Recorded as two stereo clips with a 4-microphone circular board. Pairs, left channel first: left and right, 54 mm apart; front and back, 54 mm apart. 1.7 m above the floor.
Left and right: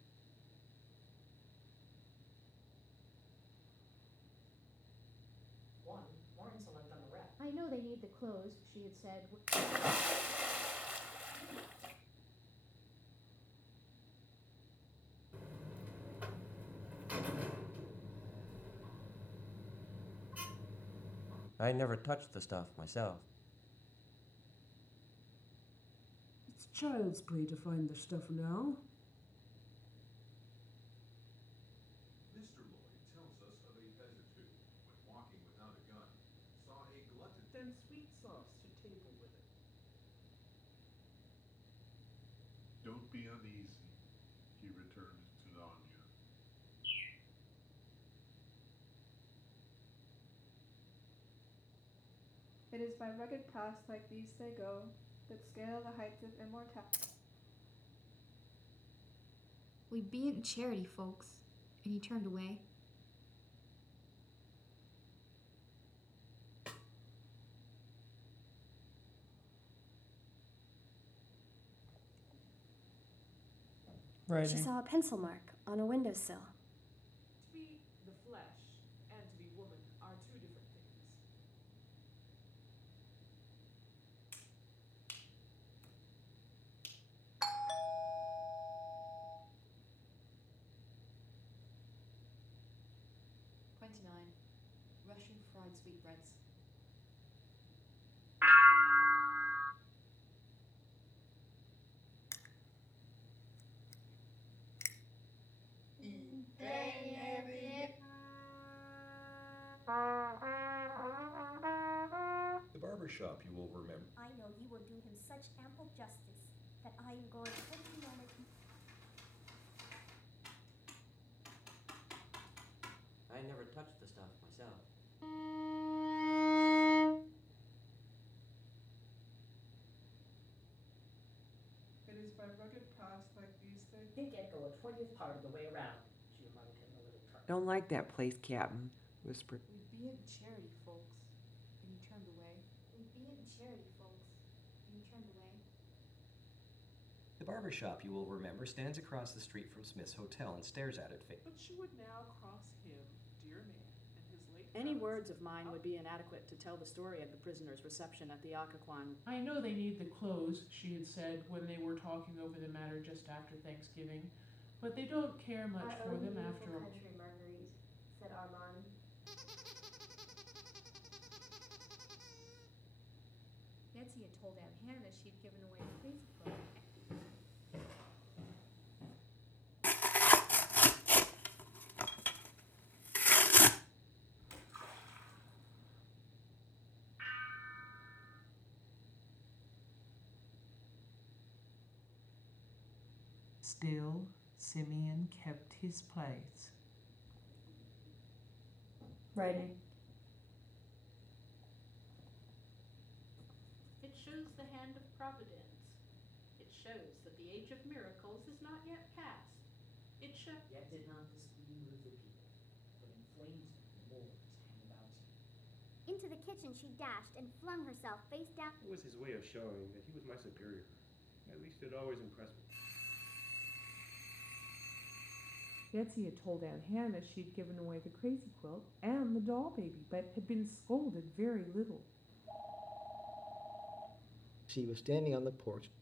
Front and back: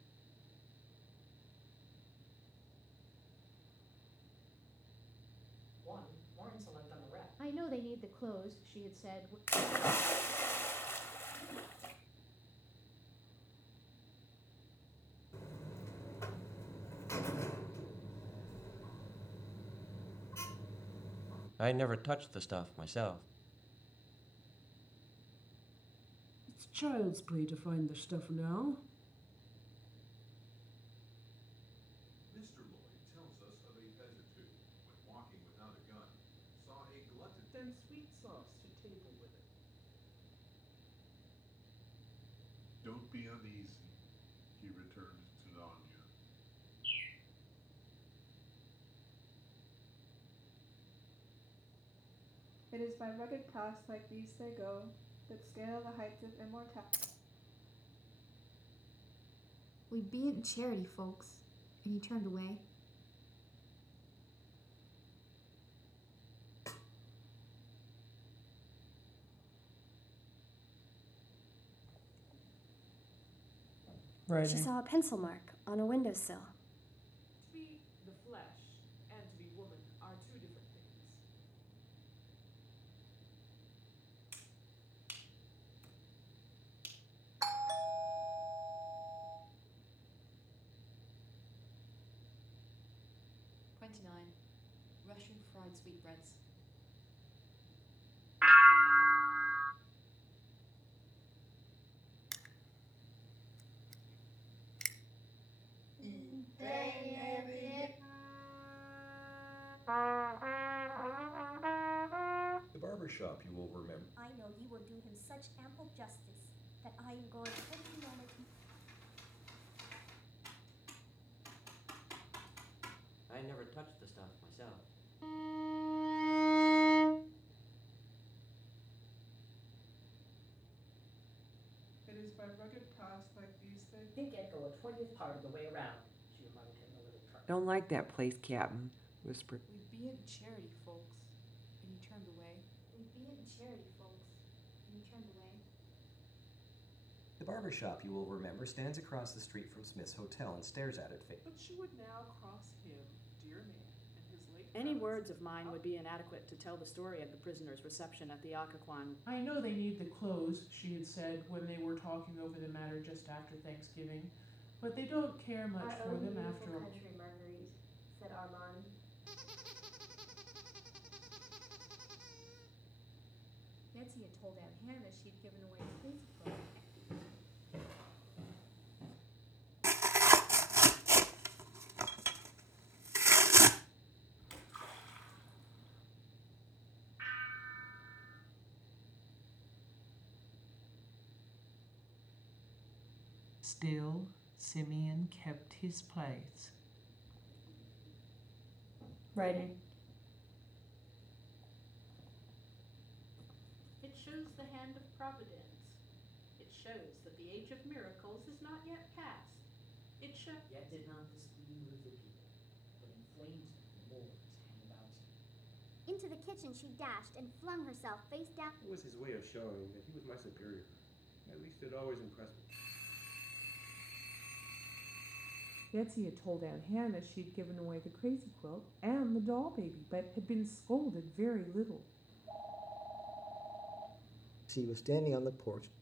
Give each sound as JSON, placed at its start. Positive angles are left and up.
{"t": 5.8, "sound": "a man speaking", "azimuth_deg": -105, "distance_m": 8.0}
{"t": 7.4, "sound": "a woman speaking", "azimuth_deg": -95, "distance_m": 0.9}
{"t": 9.5, "sound": "a splash", "azimuth_deg": -40, "distance_m": 1.8}
{"t": 15.3, "sound": "a buzzer", "azimuth_deg": -35, "distance_m": 1.0}
{"t": 21.6, "sound": "a man speaking", "azimuth_deg": 105, "distance_m": 0.7}
{"t": 26.5, "sound": "a woman speaking", "azimuth_deg": 120, "distance_m": 1.2}
{"t": 32.3, "sound": "a man speaking", "azimuth_deg": -120, "distance_m": 7.0}
{"t": 37.5, "sound": "a woman speaking", "azimuth_deg": 170, "distance_m": 3.0}
{"t": 42.8, "sound": "a man speaking", "azimuth_deg": -150, "distance_m": 2.5}
{"t": 46.8, "sound": "a bird", "azimuth_deg": -70, "distance_m": 2.5}
{"t": 52.7, "sound": "a woman speaking", "azimuth_deg": 175, "distance_m": 1.3}
{"t": 56.9, "sound": "scissors", "azimuth_deg": -135, "distance_m": 1.2}
{"t": 59.9, "sound": "a woman speaking", "azimuth_deg": -10, "distance_m": 1.1}
{"t": 66.7, "sound": "a snare drum", "azimuth_deg": -20, "distance_m": 0.9}
{"t": 71.8, "sound": "writing", "azimuth_deg": 10, "distance_m": 0.7}
{"t": 74.4, "sound": "a woman speaking", "azimuth_deg": -50, "distance_m": 0.8}
{"t": 77.4, "sound": "a woman speaking", "azimuth_deg": -55, "distance_m": 2.0}
{"t": 84.3, "sound": "a finger snap", "azimuth_deg": 140, "distance_m": 3.0}
{"t": 87.4, "sound": "a doorbell", "azimuth_deg": -170, "distance_m": 1.8}
{"t": 93.8, "sound": "a woman speaking", "azimuth_deg": -85, "distance_m": 3.0}
{"t": 98.4, "sound": "a bell", "azimuth_deg": -115, "distance_m": 0.5}
{"t": 102.3, "sound": "crushing", "azimuth_deg": 85, "distance_m": 0.6}
{"t": 106.0, "sound": "singing", "azimuth_deg": -165, "distance_m": 1.6}
{"t": 108.0, "sound": "a flute", "azimuth_deg": 130, "distance_m": 1.9}
{"t": 109.9, "sound": "a trumpet", "azimuth_deg": -110, "distance_m": 0.5}
{"t": 112.7, "sound": "a man speaking", "azimuth_deg": -45, "distance_m": 2.0}
{"t": 114.2, "sound": "a woman speaking", "azimuth_deg": 140, "distance_m": 1.9}
{"t": 117.5, "sound": "a crack", "azimuth_deg": -75, "distance_m": 4.0}
{"t": 120.4, "sound": "typing on a keyboard", "azimuth_deg": -165, "distance_m": 4.5}
{"t": 123.3, "sound": "a man speaking", "azimuth_deg": -65, "distance_m": 2.5}
{"t": 125.2, "sound": "a violin", "azimuth_deg": 55, "distance_m": 1.1}
{"t": 132.1, "sound": "a woman speaking", "azimuth_deg": -75, "distance_m": 4.0}
{"t": 134.2, "sound": "a man speaking", "azimuth_deg": -130, "distance_m": 4.5}
{"t": 137.5, "sound": "a woman speaking", "azimuth_deg": 135, "distance_m": 0.6}
{"t": 139.7, "sound": "a woman speaking", "azimuth_deg": -85, "distance_m": 1.8}
{"t": 142.9, "sound": "a woman speaking", "azimuth_deg": -135, "distance_m": 7.0}
{"t": 147.4, "sound": "a man speaking", "azimuth_deg": -25, "distance_m": 1.5}
{"t": 151.4, "sound": "a woman speaking", "azimuth_deg": 170, "distance_m": 2.0}
{"t": 154.7, "sound": "a woman speaking", "azimuth_deg": -55, "distance_m": 1.2}
{"t": 159.3, "sound": "a woman speaking", "azimuth_deg": -35, "distance_m": 2.0}
{"t": 165.8, "sound": "a woman speaking", "azimuth_deg": -135, "distance_m": 4.0}
{"t": 169.3, "sound": "a squeak", "azimuth_deg": -165, "distance_m": 1.2}
{"t": 173.9, "sound": "a woman speaking", "azimuth_deg": -170, "distance_m": 2.0}
{"t": 175.8, "sound": "footsteps", "azimuth_deg": -65, "distance_m": 2.0}
{"t": 179.8, "sound": "tearing paper", "azimuth_deg": 145, "distance_m": 0.5}
{"t": 184.4, "sound": "a splash", "azimuth_deg": -85, "distance_m": 6.0}
{"t": 187.2, "sound": "a bell", "azimuth_deg": -155, "distance_m": 3.0}
{"t": 193.6, "sound": "a woman speaking", "azimuth_deg": 125, "distance_m": 1.4}
{"t": 197.3, "sound": "writing", "azimuth_deg": -115, "distance_m": 1.8}
{"t": 204.0, "sound": "a woman speaking", "azimuth_deg": -155, "distance_m": 4.0}
{"t": 210.7, "sound": "a man speaking", "azimuth_deg": -95, "distance_m": 5.5}
{"t": 216.1, "sound": "a woman speaking", "azimuth_deg": 145, "distance_m": 0.9}
{"t": 218.8, "sound": "a man speaking", "azimuth_deg": -25, "distance_m": 2.5}
{"t": 222.7, "sound": "a phone ringing", "azimuth_deg": -85, "distance_m": 5.0}
{"t": 225.9, "sound": "a woman speaking", "azimuth_deg": -140, "distance_m": 0.7}
{"t": 232.3, "sound": "a phone ringing", "azimuth_deg": 175, "distance_m": 1.9}
{"t": 234.7, "sound": "a man speaking", "azimuth_deg": -25, "distance_m": 0.7}